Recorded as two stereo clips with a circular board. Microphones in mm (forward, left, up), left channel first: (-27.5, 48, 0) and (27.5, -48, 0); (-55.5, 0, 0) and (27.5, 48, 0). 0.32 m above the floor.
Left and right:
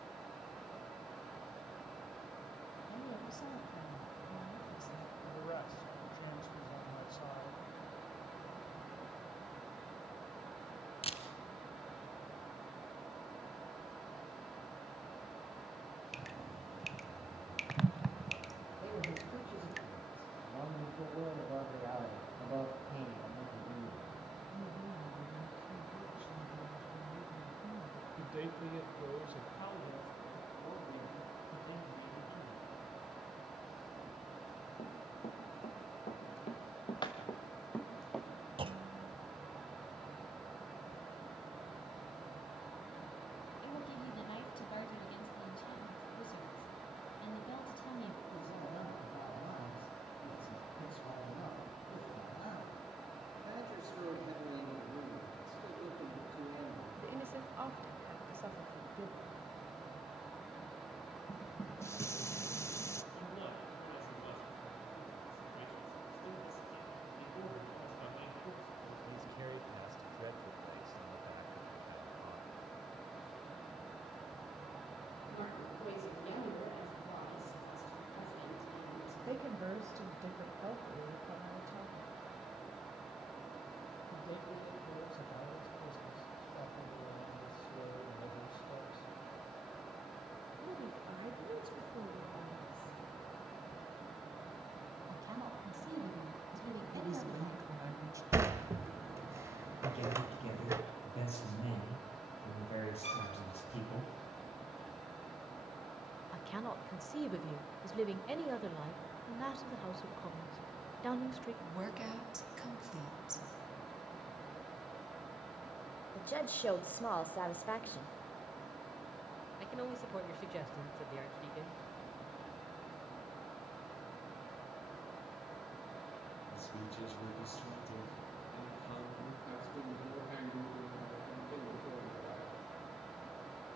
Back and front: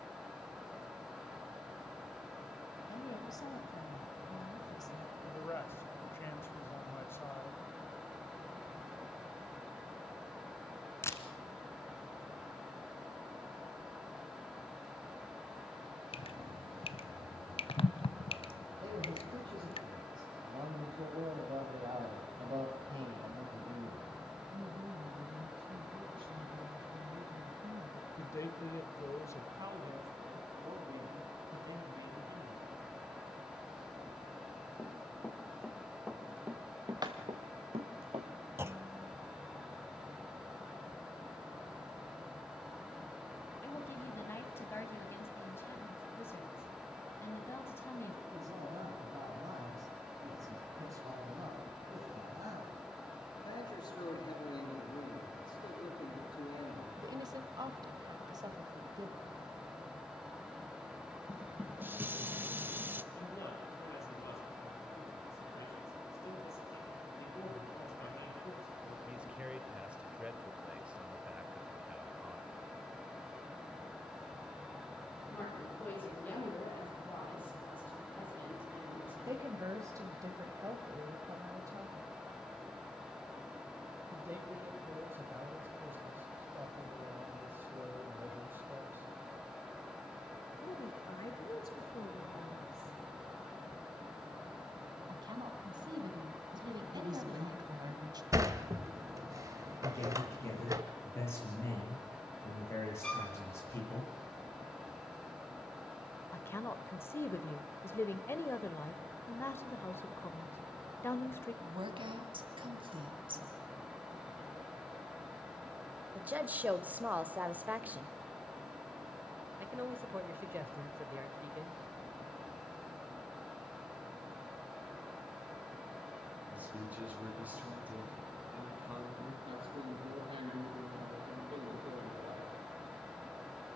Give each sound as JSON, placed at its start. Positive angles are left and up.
{"t": 2.9, "sound": "a woman speaking", "azimuth_deg": 165, "distance_m": 1.9}
{"t": 5.2, "sound": "a man speaking", "azimuth_deg": 150, "distance_m": 1.3}
{"t": 11.0, "sound": "a camera shutter", "azimuth_deg": 145, "distance_m": 1.2}
{"t": 16.1, "sound": "dripping", "azimuth_deg": -150, "distance_m": 0.7}
{"t": 18.8, "sound": "a man speaking", "azimuth_deg": 10, "distance_m": 2.5}
{"t": 24.5, "sound": "a woman speaking", "azimuth_deg": 15, "distance_m": 2.0}
{"t": 28.2, "sound": "a man speaking", "azimuth_deg": -130, "distance_m": 1.5}
{"t": 29.6, "sound": "a man speaking", "azimuth_deg": 75, "distance_m": 3.5}
{"t": 34.8, "sound": "running footsteps", "azimuth_deg": 140, "distance_m": 3.5}
{"t": 38.6, "sound": "a clunk", "azimuth_deg": -30, "distance_m": 0.6}
{"t": 43.6, "sound": "a woman speaking", "azimuth_deg": 145, "distance_m": 2.5}
{"t": 48.3, "sound": "a man speaking", "azimuth_deg": 85, "distance_m": 10.0}
{"t": 53.4, "sound": "a man speaking", "azimuth_deg": -115, "distance_m": 6.5}
{"t": 57.0, "sound": "a woman speaking", "azimuth_deg": 5, "distance_m": 1.5}
{"t": 61.3, "sound": "dishes clattering", "azimuth_deg": 80, "distance_m": 0.7}
{"t": 63.1, "sound": "a man speaking", "azimuth_deg": 150, "distance_m": 7.0}
{"t": 69.1, "sound": "a man speaking", "azimuth_deg": -40, "distance_m": 1.1}
{"t": 75.3, "sound": "a woman speaking", "azimuth_deg": 140, "distance_m": 9.5}
{"t": 79.3, "sound": "a woman speaking", "azimuth_deg": -10, "distance_m": 1.6}
{"t": 84.1, "sound": "a man speaking", "azimuth_deg": 90, "distance_m": 2.0}
{"t": 90.6, "sound": "a woman speaking", "azimuth_deg": -105, "distance_m": 5.0}
{"t": 95.1, "sound": "a woman speaking", "azimuth_deg": -5, "distance_m": 2.5}
{"t": 96.9, "sound": "a woman speaking", "azimuth_deg": -5, "distance_m": 2.5}
{"t": 98.3, "sound": "a sliding door", "azimuth_deg": -5, "distance_m": 1.0}
{"t": 99.8, "sound": "a man speaking", "azimuth_deg": 145, "distance_m": 8.0}
{"t": 103.0, "sound": "a violin", "azimuth_deg": 130, "distance_m": 2.5}
{"t": 106.3, "sound": "a woman speaking", "azimuth_deg": -155, "distance_m": 0.9}
{"t": 111.6, "sound": "a woman speaking", "azimuth_deg": 25, "distance_m": 2.0}
{"t": 116.2, "sound": "a woman speaking", "azimuth_deg": 70, "distance_m": 1.0}
{"t": 119.6, "sound": "a man speaking", "azimuth_deg": 30, "distance_m": 0.9}
{"t": 126.5, "sound": "a man speaking", "azimuth_deg": 100, "distance_m": 4.5}
{"t": 129.4, "sound": "a man speaking", "azimuth_deg": 40, "distance_m": 7.0}